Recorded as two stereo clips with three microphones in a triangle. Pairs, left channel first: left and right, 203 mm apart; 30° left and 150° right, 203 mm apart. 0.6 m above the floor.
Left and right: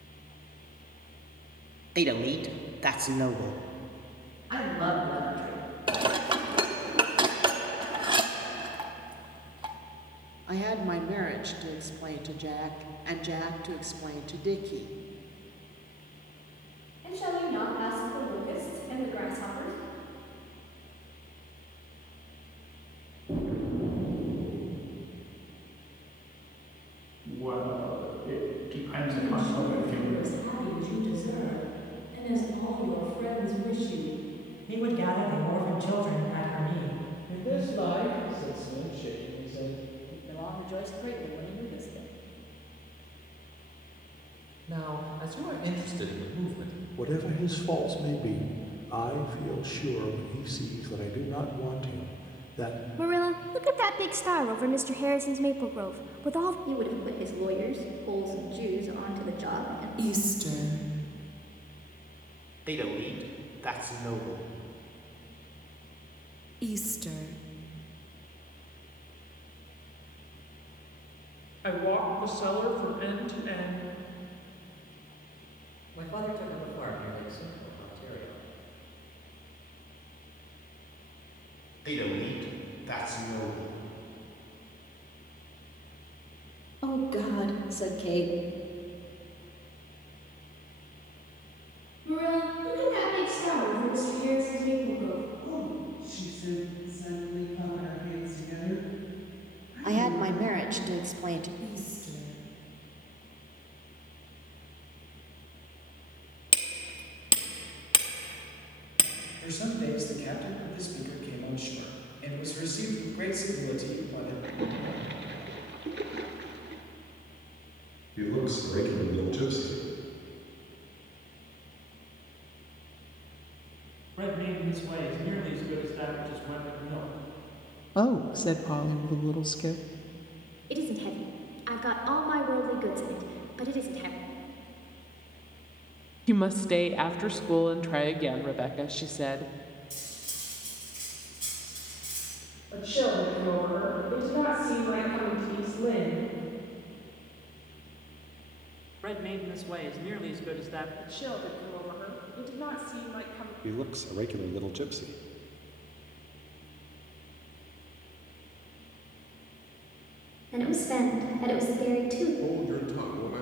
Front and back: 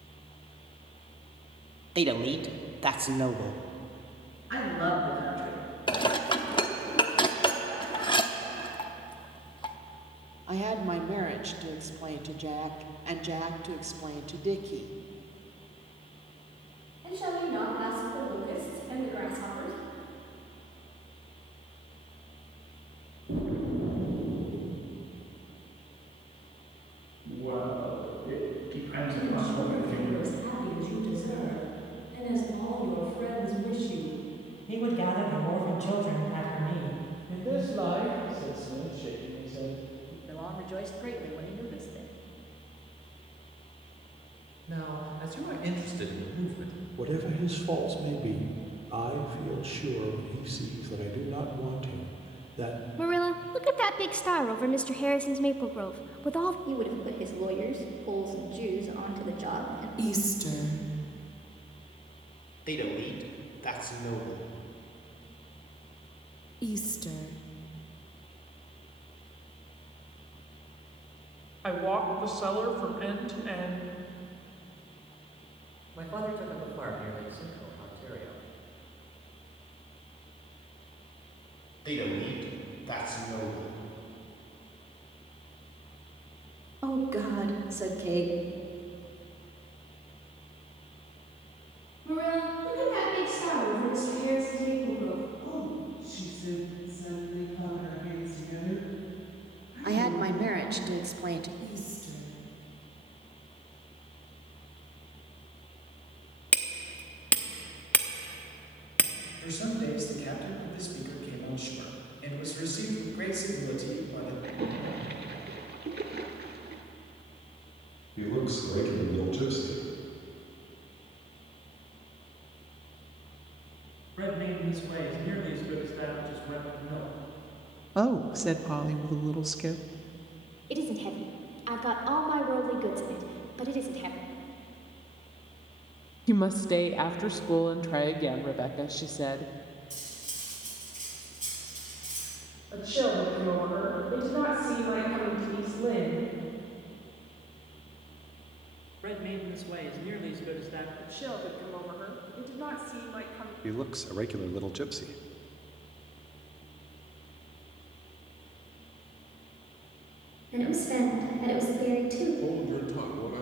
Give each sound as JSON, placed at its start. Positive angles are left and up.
{"t": 1.9, "sound": "a man speaking", "azimuth_deg": -95, "distance_m": 0.8}
{"t": 4.5, "sound": "a woman speaking", "azimuth_deg": -160, "distance_m": 5.0}
{"t": 5.9, "sound": "dishes clattering", "azimuth_deg": -30, "distance_m": 0.8}
{"t": 10.5, "sound": "a woman speaking", "azimuth_deg": -95, "distance_m": 1.0}
{"t": 17.0, "sound": "a woman speaking", "azimuth_deg": 145, "distance_m": 4.5}
{"t": 23.3, "sound": "a splash", "azimuth_deg": -170, "distance_m": 5.5}
{"t": 27.2, "sound": "a man speaking", "azimuth_deg": 180, "distance_m": 6.0}
{"t": 29.1, "sound": "a woman speaking", "azimuth_deg": 65, "distance_m": 5.0}
{"t": 34.7, "sound": "a man speaking", "azimuth_deg": 85, "distance_m": 4.0}
{"t": 37.3, "sound": "a man speaking", "azimuth_deg": 140, "distance_m": 2.0}
{"t": 40.2, "sound": "a man speaking", "azimuth_deg": 115, "distance_m": 1.4}
{"t": 44.7, "sound": "a man speaking", "azimuth_deg": -155, "distance_m": 2.5}
{"t": 47.0, "sound": "a man speaking", "azimuth_deg": 155, "distance_m": 1.5}
{"t": 53.0, "sound": "a woman speaking", "azimuth_deg": -40, "distance_m": 0.5}
{"t": 56.7, "sound": "a woman speaking", "azimuth_deg": -105, "distance_m": 1.6}
{"t": 60.0, "sound": "a woman speaking", "azimuth_deg": -35, "distance_m": 1.4}
{"t": 62.7, "sound": "a man speaking", "azimuth_deg": -10, "distance_m": 1.5}
{"t": 66.6, "sound": "a woman speaking", "azimuth_deg": 0, "distance_m": 0.7}
{"t": 71.6, "sound": "a woman speaking", "azimuth_deg": 120, "distance_m": 2.0}
{"t": 76.0, "sound": "a man speaking", "azimuth_deg": 130, "distance_m": 2.5}
{"t": 81.8, "sound": "a man speaking", "azimuth_deg": 95, "distance_m": 3.5}
{"t": 86.8, "sound": "a woman speaking", "azimuth_deg": 140, "distance_m": 1.6}
{"t": 92.0, "sound": "a woman speaking", "azimuth_deg": 105, "distance_m": 5.5}
{"t": 95.4, "sound": "a woman speaking", "azimuth_deg": 60, "distance_m": 4.5}
{"t": 99.8, "sound": "a woman speaking", "azimuth_deg": -135, "distance_m": 0.9}
{"t": 101.6, "sound": "a woman speaking", "azimuth_deg": -170, "distance_m": 6.0}
{"t": 106.5, "sound": "hammering", "azimuth_deg": 105, "distance_m": 0.9}
{"t": 109.4, "sound": "a man speaking", "azimuth_deg": 55, "distance_m": 3.0}
{"t": 114.4, "sound": "a splash", "azimuth_deg": -115, "distance_m": 1.1}
{"t": 118.2, "sound": "a man speaking", "azimuth_deg": 90, "distance_m": 4.5}
{"t": 124.2, "sound": "a man speaking", "azimuth_deg": -145, "distance_m": 4.0}
{"t": 128.0, "sound": "a woman speaking", "azimuth_deg": 125, "distance_m": 0.6}
{"t": 130.7, "sound": "a woman speaking", "azimuth_deg": -95, "distance_m": 1.5}
{"t": 136.3, "sound": "a woman speaking", "azimuth_deg": 15, "distance_m": 0.6}
{"t": 139.9, "sound": "cutlery clinking", "azimuth_deg": -100, "distance_m": 2.5}
{"t": 142.7, "sound": "a woman speaking", "azimuth_deg": 140, "distance_m": 3.0}
{"t": 149.0, "sound": "a man speaking", "azimuth_deg": -175, "distance_m": 1.7}
{"t": 151.0, "sound": "a woman speaking", "azimuth_deg": 140, "distance_m": 1.4}
{"t": 153.6, "sound": "a man speaking", "azimuth_deg": -60, "distance_m": 0.7}
{"t": 160.5, "sound": "a woman speaking", "azimuth_deg": 175, "distance_m": 2.5}
{"t": 162.4, "sound": "a man speaking", "azimuth_deg": 75, "distance_m": 2.0}